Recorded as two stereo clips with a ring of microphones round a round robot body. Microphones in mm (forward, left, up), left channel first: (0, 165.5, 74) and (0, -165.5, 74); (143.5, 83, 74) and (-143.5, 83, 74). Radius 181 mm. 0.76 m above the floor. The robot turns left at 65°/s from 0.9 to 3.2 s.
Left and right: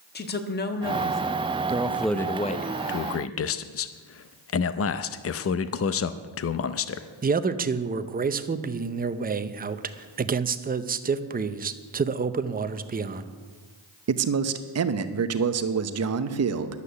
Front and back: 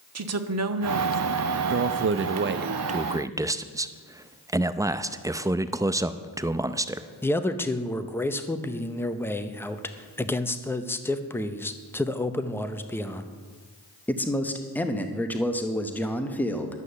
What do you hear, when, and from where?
0.1 s a woman speaking: 150° left, 1.4 m; by 1.6 s 105° left, 1.4 m
1.7 s a man speaking: 155° right, 0.6 m; by 7.1 s 105° left, 0.6 m
7.2 s a man speaking: 70° right, 0.7 m
14.1 s a man speaking: 80° right, 0.9 m